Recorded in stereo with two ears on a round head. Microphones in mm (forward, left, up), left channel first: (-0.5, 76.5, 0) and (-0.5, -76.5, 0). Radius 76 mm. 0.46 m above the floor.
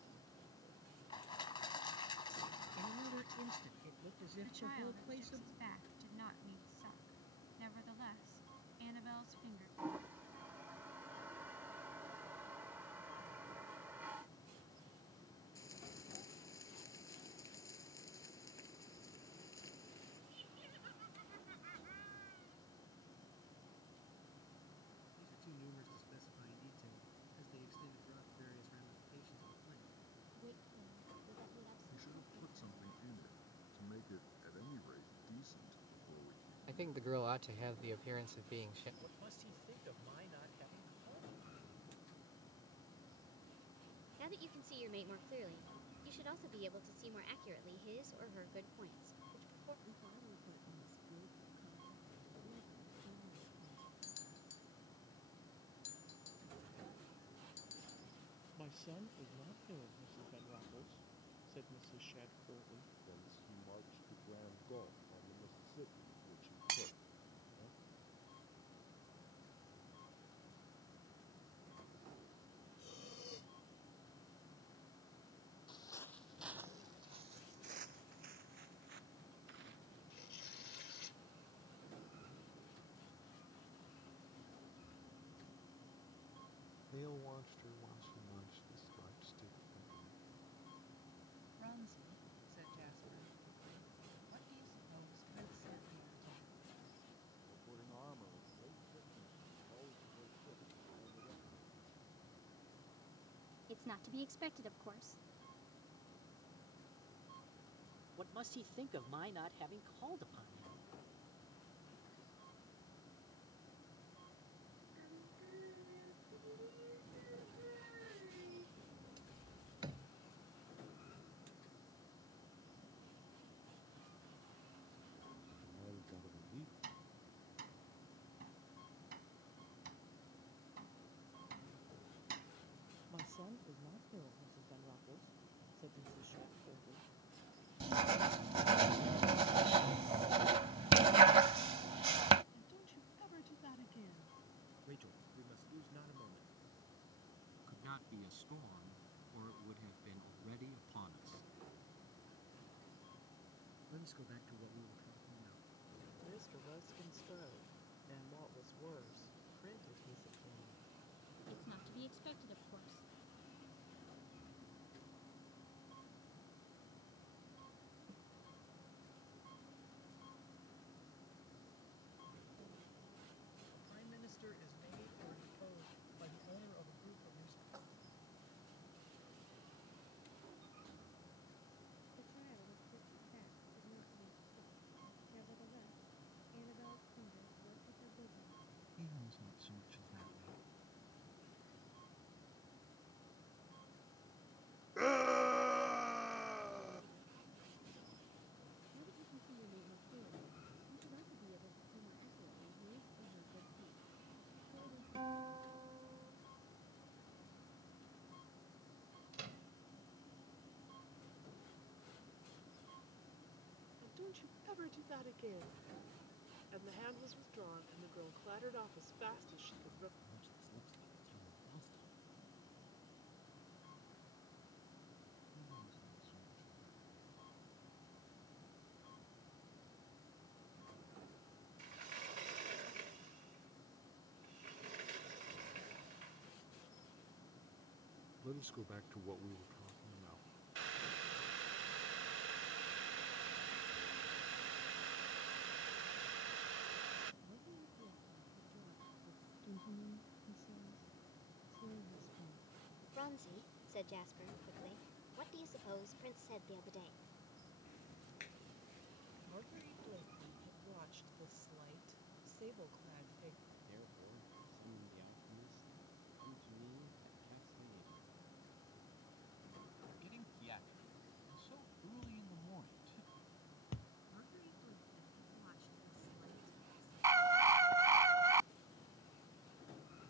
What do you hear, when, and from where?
1.1 s crushing: 25° left (ahead or behind)
2.8 s a man speaking: 75° right (ahead or behind)
4.4 s a woman speaking: 70° right (ahead or behind)
9.8 s a toilet flushing: 10° right (ahead or behind)
15.6 s frying: 20° left (ahead or behind)
20.3 s laughter: 45° right (ahead or behind)
25.2 s a man speaking: 50° left (ahead or behind)
30.4 s a woman speaking: 40° right (ahead or behind)
31.9 s a man speaking: 80° left
36.7 s a man speaking: 30° right (ahead or behind)
39.0 s a man speaking: 55° right (ahead or behind)
44.2 s a woman speaking: 50° right (ahead or behind)
49.9 s a woman speaking: 30° right (ahead or behind)
54.0 s a bell: 35° left (ahead or behind)
58.6 s a woman speaking: centre (ahead or behind)
63.1 s a man speaking: 40° left (ahead or behind)
66.7 s breaking glass: 55° right (ahead or behind)
72.8 s breathing: 60° left (ahead or behind)
75.7 s footsteps: 30° left (ahead or behind); by 80.0 s 65° right (ahead or behind)
80.1 s tearing paper: 55° left (ahead or behind)
86.9 s a man speaking: 25° left (ahead or behind)
91.6 s a woman speaking: 55° right (ahead or behind)
97.5 s a man speaking: 5° left (ahead or behind)
103.7 s a woman speaking: 20° right (ahead or behind)
108.2 s a man speaking: 30° right (ahead or behind)
115.0 s singing: 75° right (ahead or behind)
118.8 s a sliding door: 25° right (ahead or behind)
125.4 s a man speaking: 5° right (ahead or behind)
126.8 s tapping: 50° right (ahead or behind)
133.1 s a woman speaking: 15° right (ahead or behind)
137.8 s writing: 30° right (ahead or behind)
142.5 s a woman speaking: 40° left (ahead or behind)
144.9 s a man speaking: 45° right (ahead or behind)
147.7 s a man speaking: 75° right (ahead or behind)
153.9 s a man speaking: 60° right (ahead or behind)
156.2 s a woman speaking: 15° left (ahead or behind)
161.5 s a woman speaking: 65° left (ahead or behind)
168.1 s a snare drum: 25° right (ahead or behind)
173.7 s a man speaking: 60° left (ahead or behind)
177.7 s keys jangling: 20° right (ahead or behind)
182.2 s a woman speaking: 40° left (ahead or behind)
189.0 s a man speaking: 5° right (ahead or behind)
195.0 s a shout: centre (ahead or behind)
198.9 s a woman speaking: 30° right (ahead or behind)
205.2 s a guitar: 25° right (ahead or behind)
209.3 s a microwave: 55° right (ahead or behind)
214.0 s a woman speaking: 40° right (ahead or behind)
220.2 s a man speaking: 45° left (ahead or behind)
225.5 s a man speaking: 70° left (ahead or behind)
231.8 s a sliding door: 45° right (ahead or behind)
238.4 s a man speaking: 10° right (ahead or behind)
240.8 s boiling: 75° right (ahead or behind)
247.4 s a woman speaking: 30° right (ahead or behind)
249.6 s a woman speaking: 40° left (ahead or behind)
253.2 s a woman speaking: 40° left (ahead or behind)
257.9 s ticking: 45° left (ahead or behind)
259.5 s a woman speaking: 45° right (ahead or behind)
263.7 s a man speaking: 70° right (ahead or behind)
270.1 s a man speaking: 30° left (ahead or behind)
272.2 s a thud: 90° left
274.3 s a woman speaking: 80° left
277.2 s a scream: 15° right (ahead or behind)